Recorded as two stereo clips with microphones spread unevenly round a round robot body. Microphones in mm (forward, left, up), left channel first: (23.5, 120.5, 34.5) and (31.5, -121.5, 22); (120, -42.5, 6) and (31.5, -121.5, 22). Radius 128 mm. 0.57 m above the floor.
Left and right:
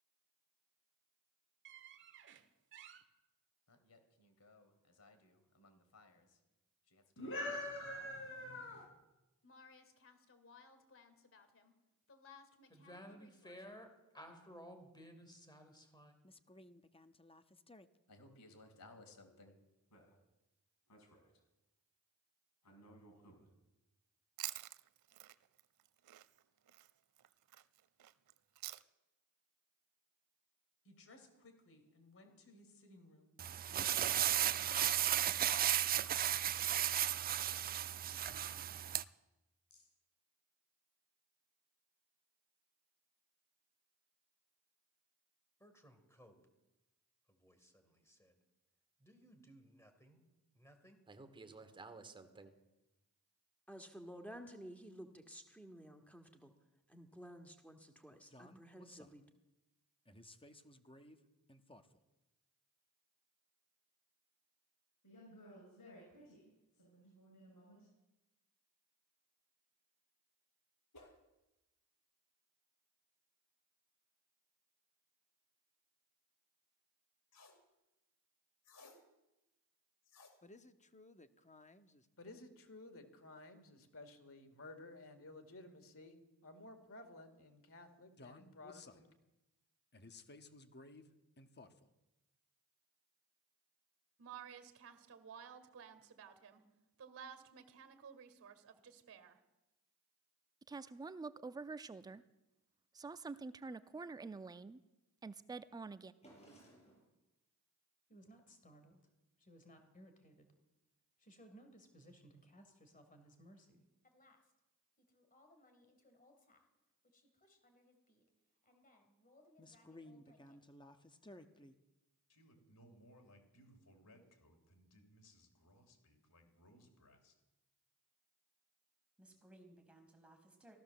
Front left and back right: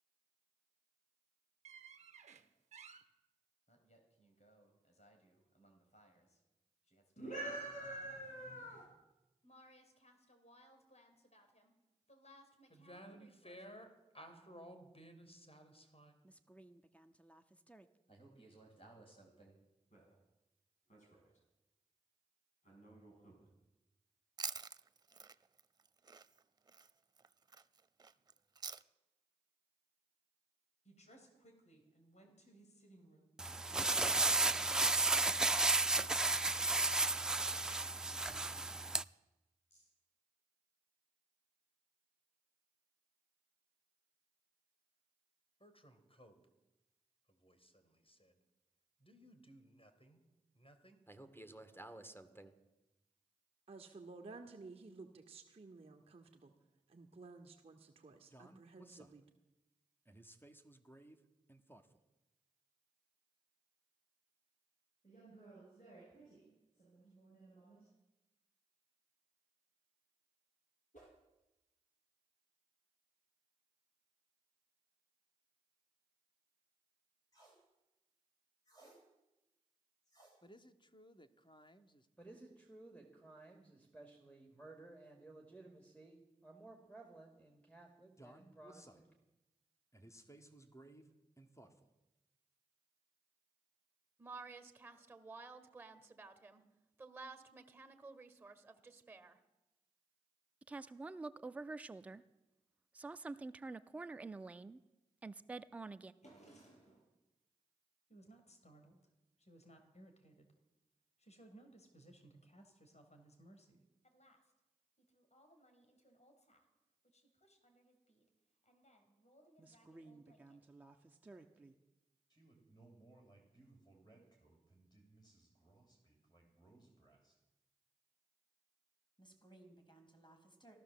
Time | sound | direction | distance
1.6 | a squeak | 125° right | 1.2 m
3.7 | a man speaking | 75° left | 3 m
7.2 | a scream | 55° left | 6.5 m
9.4 | a woman speaking | 65° left | 2.5 m
12.7 | a woman speaking | 20° left | 3 m
16.2 | a woman speaking | 70° left | 0.8 m
18.1 | a man speaking | 100° left | 3 m
19.9 | a man speaking | 80° left | 6 m
24.4 | chewing | 85° right | 0.6 m
30.9 | a woman speaking | 65° left | 3.5 m
33.4 | crumpling | 50° right | 0.6 m
39.7 | a rattle | 100° left | 10 m
45.6 | a man speaking | 15° left | 2.5 m
51.1 | a man speaking | 25° right | 1.9 m
53.7 | a woman speaking | 175° left | 1.4 m
58.3 | a man speaking | 50° left | 1.1 m
65.0 | a woman speaking | 100° left | 6.5 m
70.9 | a whoosh | 85° left | 5.5 m
77.3 | tape being pulled | 110° left | 2.5 m
80.4 | a man speaking | 35° left | 0.9 m
82.2 | a man speaking | 120° left | 2 m
88.2 | a man speaking | 85° left | 1.2 m
94.2 | a woman speaking | 65° right | 1.9 m
100.6 | a woman speaking | 60° right | 0.6 m
106.2 | a drawer | 30° left | 7.5 m
108.1 | a woman speaking | 35° left | 2.5 m
114.0 | a woman speaking | 40° left | 3.5 m
119.6 | a woman speaking | 145° left | 0.7 m
122.3 | a man speaking | 105° left | 3.5 m
129.2 | a woman speaking | 5° right | 4 m